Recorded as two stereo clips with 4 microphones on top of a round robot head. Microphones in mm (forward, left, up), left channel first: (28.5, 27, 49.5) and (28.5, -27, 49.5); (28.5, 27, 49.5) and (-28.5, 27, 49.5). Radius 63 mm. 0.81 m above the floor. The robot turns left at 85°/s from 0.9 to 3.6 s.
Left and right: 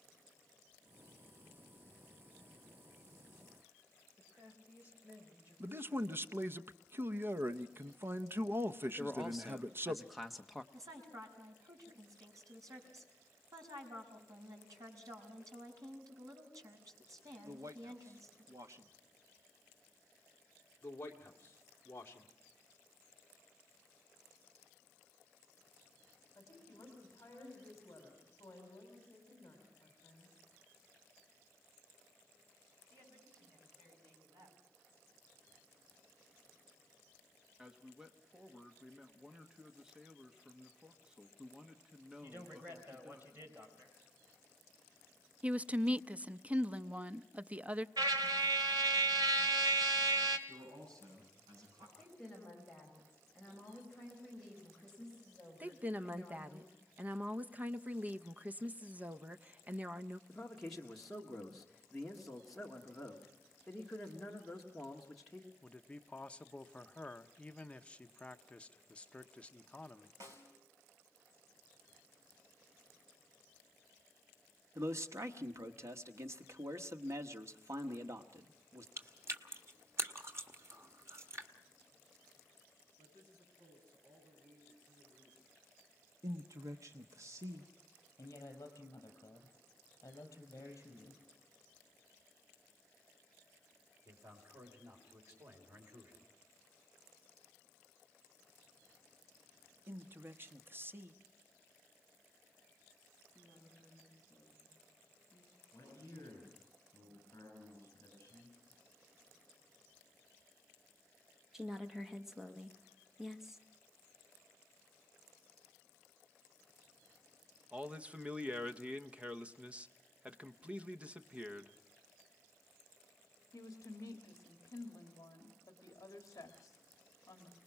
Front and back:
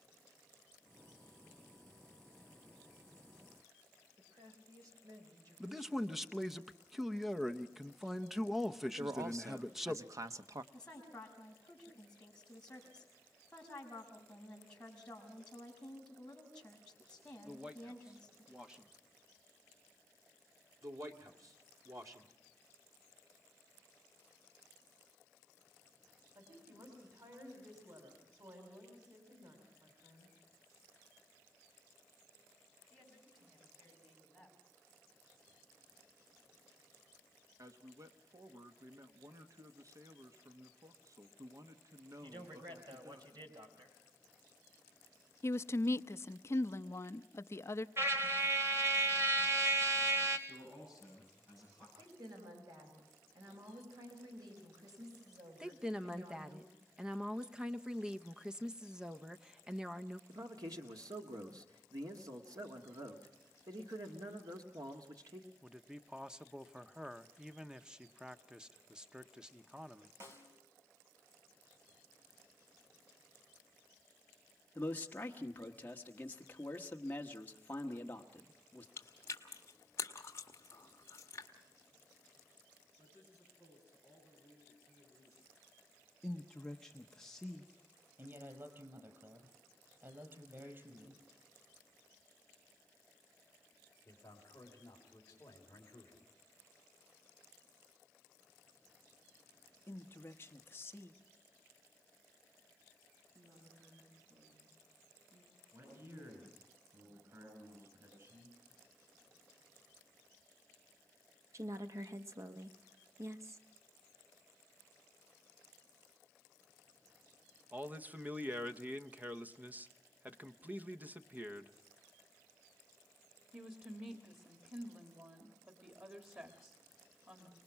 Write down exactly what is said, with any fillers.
But this one displays a peculiarity confined to all fishes that inhabit sub- as a class apart. The sight brought my poacher instincts to the surface, but I ruffled them and trudged on until I came to the little church that stands the White at the House, entrance. Washington. The White House, Washington. I think you must be tired of this weather, so I am going to say good night, my friend. Yes, I think you have a very day with that. As we went forward, we met one or two of the sailors from the forecastle who wanted to know... You don't regret that, what you did, Doctor. He was to meet this enkindling one of the other... You were also, as a class... They've been a month at it, and I'm always kind of relieved when Christmas is over. They've been a month at it, and I'm always kind of relieved when Christmas is over, and there are no... The provocation was so gross, the insult so unprovoked, that he could have none of those qualms which take... Would it be possible for her, even if she practiced the strictest economy? The most striking protest against the coercive measures finally adopted was... in the direction of the sea. And yet I loved you, Mother Claude. I loved her very truly. She found courage enough to explain her intrusion. In the direction of the sea. What year will the cardinal touch? She nodded her head slowly. Yes. All his familiarity and carelessness had completely disappeared. He was to meet this enkindling one of the other sex on the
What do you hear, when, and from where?
4.2 s a woman speaking: 155° right, 3.5 m
5.6 s a man speaking: 95° right, 0.9 m
9.0 s a man speaking: straight behind, 0.9 m
10.7 s a woman speaking: 75° right, 5.5 m
17.4 s a man speaking: 105° right, 1.3 m
20.8 s a man speaking: 150° left, 2.5 m
26.4 s a woman speaking: 150° left, 5 m
32.9 s a woman speaking: 95° right, 8 m
37.6 s a man speaking: 170° right, 1.3 m
42.2 s a man speaking: 155° right, 3.5 m
45.4 s a woman speaking: 30° right, 0.6 m
48.0 s a trumpet: 115° right, 0.9 m
50.5 s a man speaking: 105° right, 8.5 m
52.0 s a woman speaking: 175° left, 4.5 m
55.6 s a woman speaking: 115° right, 0.7 m
60.3 s a man speaking: 175° left, 1.7 m
65.6 s a man speaking: 120° left, 0.9 m
70.2 s a snare drum: 125° right, 4 m
74.8 s a man speaking: 65° right, 1.5 m
79.0 s chewing: 55° right, 1.6 m
83.0 s a man speaking: 120° right, 7.5 m
86.2 s a man speaking: 80° right, 1.0 m
88.2 s a woman speaking: 130° left, 4.5 m
94.0 s a man speaking: 65° right, 4 m
99.9 s a man speaking: 50° right, 1.1 m
103.3 s a woman speaking: 175° left, 7 m
105.7 s a man speaking: 145° left, 8.5 m
111.5 s a woman speaking: 175° right, 1.4 m
117.7 s a man speaking: 140° right, 1.0 m
123.5 s a woman speaking: 125° left, 1.8 m